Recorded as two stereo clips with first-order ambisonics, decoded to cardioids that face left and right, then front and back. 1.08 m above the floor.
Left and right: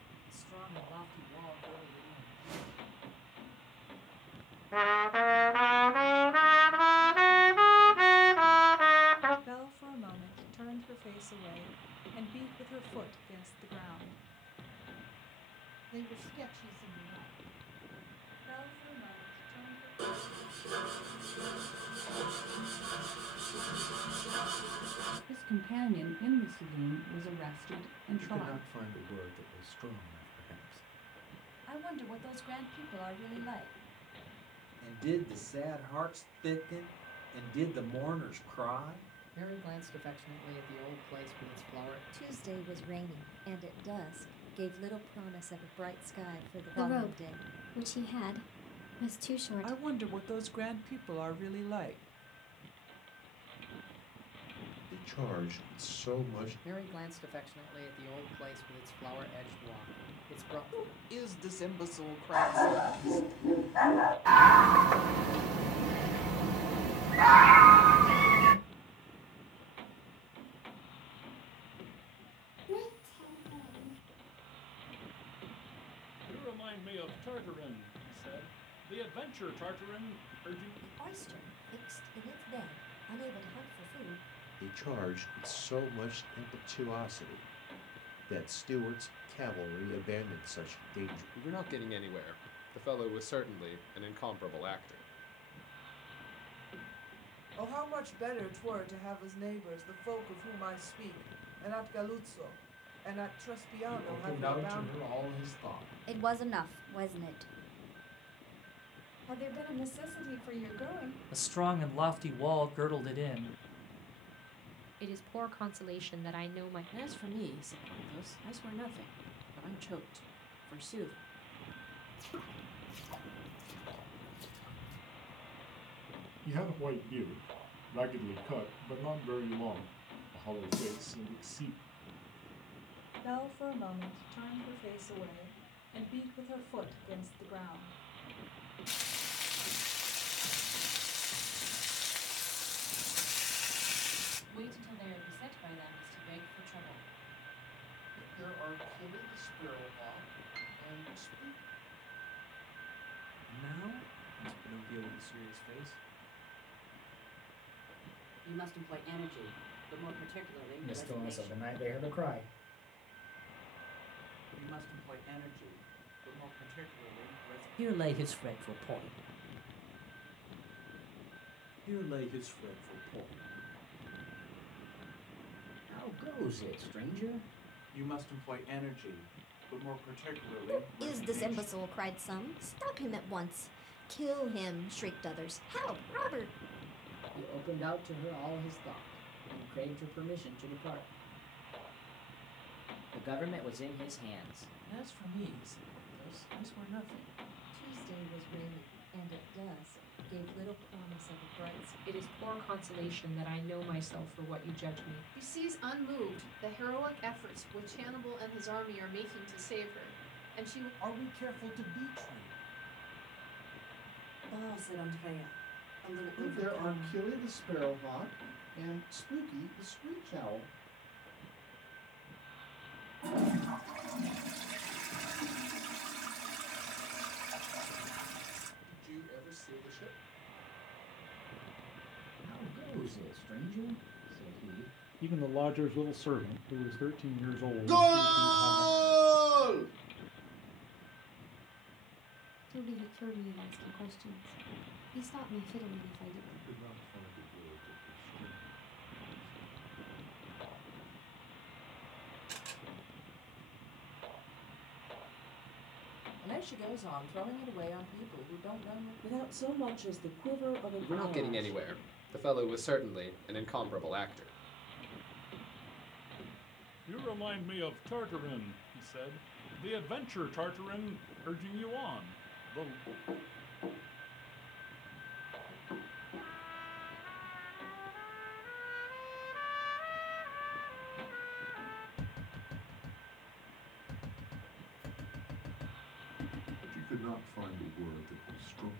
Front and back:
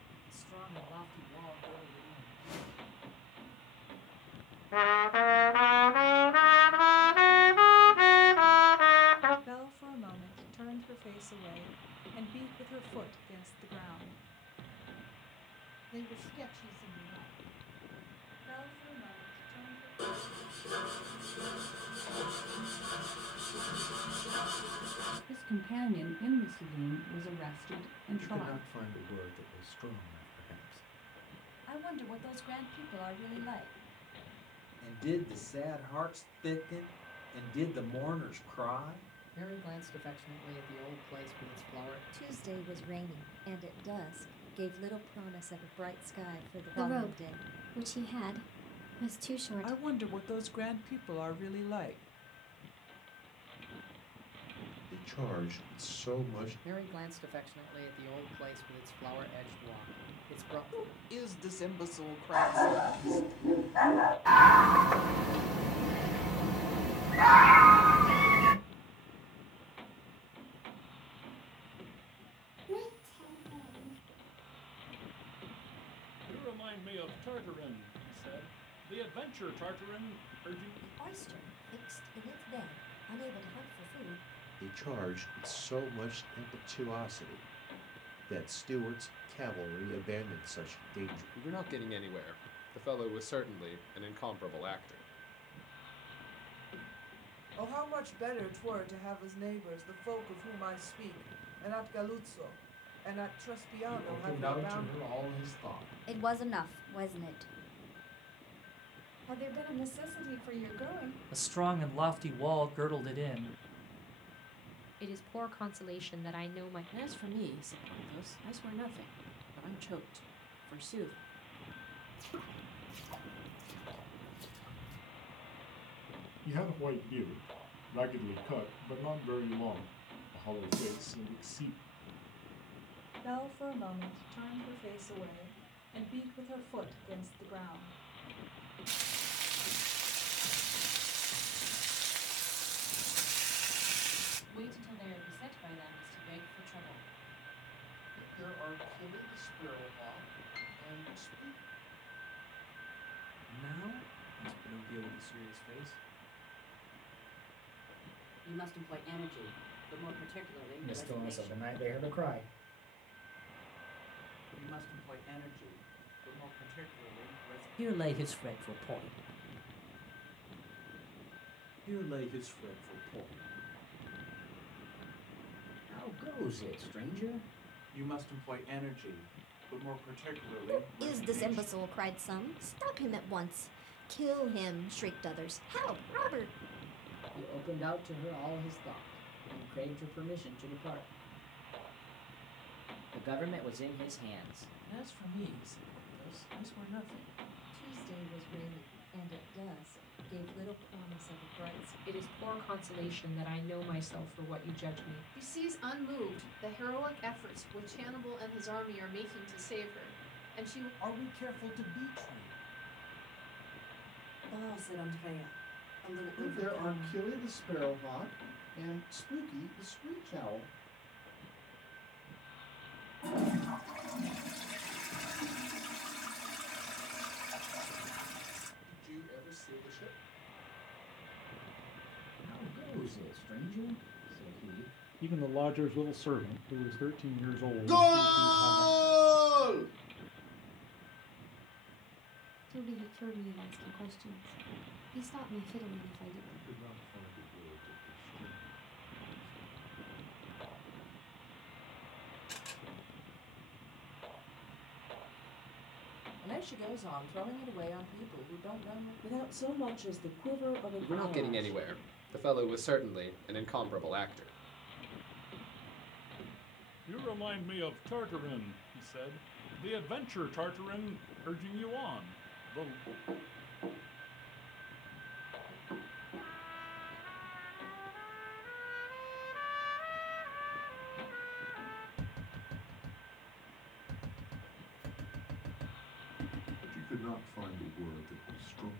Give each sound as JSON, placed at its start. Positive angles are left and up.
{"t": 0.3, "sound": "a man speaking", "azimuth_deg": 55, "distance_m": 0.9}
{"t": 2.4, "sound": "a whoosh", "azimuth_deg": -50, "distance_m": 0.8}
{"t": 4.7, "sound": "a trumpet", "azimuth_deg": 0, "distance_m": 0.5}
{"t": 9.5, "sound": "a woman speaking", "azimuth_deg": 60, "distance_m": 0.6}
{"t": 15.9, "sound": "a man speaking", "azimuth_deg": -80, "distance_m": 1.3}
{"t": 18.5, "sound": "a woman speaking", "azimuth_deg": -105, "distance_m": 1.4}
{"t": 20.0, "sound": "dishes clattering", "azimuth_deg": -50, "distance_m": 2.0}
{"t": 25.3, "sound": "a woman speaking", "azimuth_deg": -105, "distance_m": 0.6}
{"t": 28.2, "sound": "a man speaking", "azimuth_deg": -30, "distance_m": 1.0}
{"t": 31.7, "sound": "a woman speaking", "azimuth_deg": -5, "distance_m": 1.0}
{"t": 34.8, "sound": "a man speaking", "azimuth_deg": -60, "distance_m": 2.5}
{"t": 39.4, "sound": "a man speaking", "azimuth_deg": -75, "distance_m": 1.0}
{"t": 42.1, "sound": "a woman speaking", "azimuth_deg": -130, "distance_m": 0.5}
{"t": 46.8, "sound": "a woman speaking", "azimuth_deg": 110, "distance_m": 0.6}
{"t": 49.6, "sound": "a woman speaking", "azimuth_deg": -40, "distance_m": 0.6}
{"t": 54.9, "sound": "a man speaking", "azimuth_deg": 75, "distance_m": 1.3}
{"t": 56.6, "sound": "a man speaking", "azimuth_deg": 165, "distance_m": 0.7}
{"t": 60.7, "sound": "a woman speaking", "azimuth_deg": 50, "distance_m": 0.6}
{"t": 62.3, "sound": "a dog barking", "azimuth_deg": 50, "distance_m": 1.2}
{"t": 64.2, "sound": "a scream", "azimuth_deg": -95, "distance_m": 2.0}
{"t": 72.7, "sound": "a child speaking", "azimuth_deg": 105, "distance_m": 0.7}
{"t": 76.3, "sound": "a man speaking", "azimuth_deg": 150, "distance_m": 0.9}
{"t": 80.8, "sound": "a woman speaking", "azimuth_deg": -40, "distance_m": 1.5}
{"t": 84.6, "sound": "a man speaking", "azimuth_deg": 105, "distance_m": 0.8}
{"t": 91.3, "sound": "a man speaking", "azimuth_deg": 60, "distance_m": 0.5}
{"t": 97.6, "sound": "a woman speaking", "azimuth_deg": -145, "distance_m": 1.0}
{"t": 103.9, "sound": "a man speaking", "azimuth_deg": 80, "distance_m": 1.9}
{"t": 106.1, "sound": "a woman speaking", "azimuth_deg": -60, "distance_m": 0.6}
{"t": 109.3, "sound": "a woman speaking", "azimuth_deg": 150, "distance_m": 1.3}
{"t": 111.3, "sound": "a man speaking", "azimuth_deg": 100, "distance_m": 0.6}
{"t": 115.0, "sound": "a woman speaking", "azimuth_deg": -70, "distance_m": 0.5}
{"t": 116.9, "sound": "a woman speaking", "azimuth_deg": -165, "distance_m": 0.8}
{"t": 122.1, "sound": "footsteps", "azimuth_deg": -175, "distance_m": 1.2}
{"t": 126.5, "sound": "a man speaking", "azimuth_deg": -30, "distance_m": 1.3}
{"t": 130.7, "sound": "a snare drum", "azimuth_deg": 155, "distance_m": 0.8}
{"t": 133.2, "sound": "a woman speaking", "azimuth_deg": 80, "distance_m": 1.4}
{"t": 138.9, "sound": "frying", "azimuth_deg": 150, "distance_m": 0.6}
{"t": 144.5, "sound": "a woman speaking", "azimuth_deg": -70, "distance_m": 2.5}
{"t": 148.1, "sound": "a man speaking", "azimuth_deg": -90, "distance_m": 2.5}
{"t": 150.6, "sound": "a piano", "azimuth_deg": -45, "distance_m": 0.8}
{"t": 153.5, "sound": "a man speaking", "azimuth_deg": -95, "distance_m": 0.9}
{"t": 158.4, "sound": "a woman speaking", "azimuth_deg": -75, "distance_m": 2.5}
{"t": 160.8, "sound": "a man speaking", "azimuth_deg": 150, "distance_m": 1.2}
{"t": 164.6, "sound": "a woman speaking", "azimuth_deg": -95, "distance_m": 2.5}
{"t": 167.8, "sound": "a man speaking", "azimuth_deg": -85, "distance_m": 0.6}
{"t": 171.9, "sound": "a man speaking", "azimuth_deg": 105, "distance_m": 1.2}
{"t": 175.9, "sound": "a man speaking", "azimuth_deg": -85, "distance_m": 1.8}
{"t": 177.9, "sound": "a woman speaking", "azimuth_deg": 130, "distance_m": 1.6}
{"t": 180.7, "sound": "a woman speaking", "azimuth_deg": 180, "distance_m": 0.5}
{"t": 187.3, "sound": "a man speaking", "azimuth_deg": -100, "distance_m": 2.5}
{"t": 193.2, "sound": "a man speaking", "azimuth_deg": 150, "distance_m": 0.7}
{"t": 194.9, "sound": "a woman speaking", "azimuth_deg": -40, "distance_m": 1.3}
{"t": 197.7, "sound": "a woman speaking", "azimuth_deg": -80, "distance_m": 2.5}
{"t": 202.1, "sound": "a woman speaking", "azimuth_deg": -60, "distance_m": 2.5}
{"t": 205.3, "sound": "a woman speaking", "azimuth_deg": -95, "distance_m": 1.7}
{"t": 211.0, "sound": "a man speaking", "azimuth_deg": -40, "distance_m": 1.4}
{"t": 214.5, "sound": "a woman speaking", "azimuth_deg": -75, "distance_m": 1.8}
{"t": 216.4, "sound": "a man speaking", "azimuth_deg": -80, "distance_m": 1.3}
{"t": 223.2, "sound": "a toilet flushing", "azimuth_deg": -85, "distance_m": 2.0}
{"t": 228.8, "sound": "a man speaking", "azimuth_deg": -90, "distance_m": 1.8}
{"t": 232.4, "sound": "a man speaking", "azimuth_deg": -70, "distance_m": 1.0}
{"t": 235.2, "sound": "a man speaking", "azimuth_deg": 45, "distance_m": 0.5}
{"t": 237.8, "sound": "a shout", "azimuth_deg": -65, "distance_m": 2.0}
{"t": 242.7, "sound": "a woman speaking", "azimuth_deg": 115, "distance_m": 0.9}
{"t": 246.5, "sound": "a man speaking", "azimuth_deg": -85, "distance_m": 1.8}
{"t": 252.5, "sound": "a camera shutter", "azimuth_deg": -80, "distance_m": 2.0}
{"t": 256.4, "sound": "a woman speaking", "azimuth_deg": 70, "distance_m": 1.4}
{"t": 259.2, "sound": "a woman speaking", "azimuth_deg": -60, "distance_m": 2.5}
{"t": 261.0, "sound": "a man speaking", "azimuth_deg": -170, "distance_m": 0.8}
{"t": 267.1, "sound": "a man speaking", "azimuth_deg": 35, "distance_m": 0.5}
{"t": 273.1, "sound": "knocking", "azimuth_deg": 135, "distance_m": 0.6}
{"t": 276.4, "sound": "a trumpet", "azimuth_deg": 75, "distance_m": 0.5}
{"t": 282.2, "sound": "tapping", "azimuth_deg": 145, "distance_m": 1.2}
{"t": 286.9, "sound": "a man speaking", "azimuth_deg": -80, "distance_m": 1.9}